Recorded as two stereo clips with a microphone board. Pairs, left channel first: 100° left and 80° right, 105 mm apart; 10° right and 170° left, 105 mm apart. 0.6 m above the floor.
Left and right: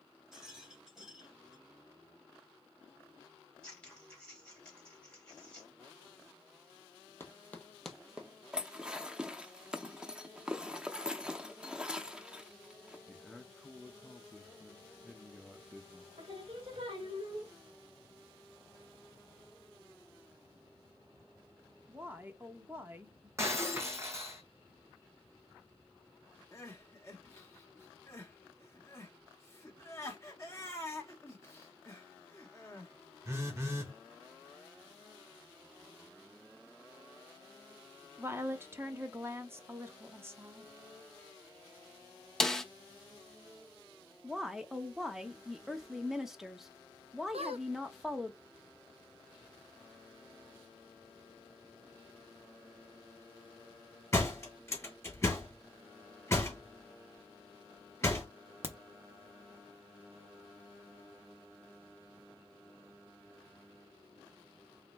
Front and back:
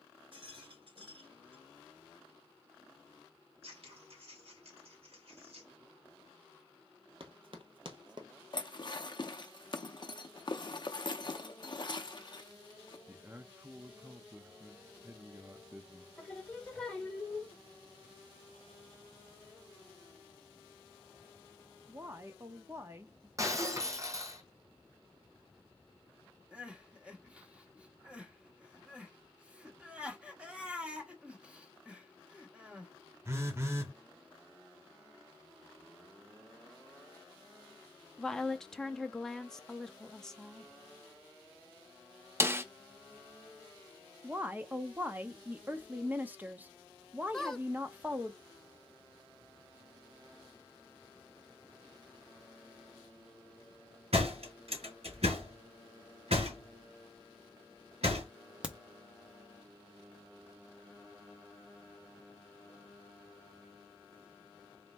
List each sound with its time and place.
0.3 s a rattle: 165° right, 2.5 m
3.6 s scissors: 175° left, 2.5 m
7.2 s running footsteps: 160° left, 1.0 m; by 8.3 s 160° right, 1.0 m
8.5 s dishes clattering: straight ahead, 0.5 m
13.1 s a man speaking: straight behind, 0.6 m
16.2 s singing: 90° right, 1.7 m
21.9 s a woman speaking: 140° right, 0.8 m
23.4 s breaking glass: 135° right, 1.1 m
26.5 s crying: 105° left, 1.1 m
33.2 s a phone buzzing: 130° right, 1.1 m
38.2 s a woman speaking: 90° right, 0.6 m
42.4 s a snare drum: 175° left, 0.6 m
44.2 s a woman speaking: 160° right, 0.5 m
47.3 s a squeak: 95° right, 0.5 m
54.1 s a door slam: 165° left, 2.5 m
58.6 s a crack: 120° right, 0.8 m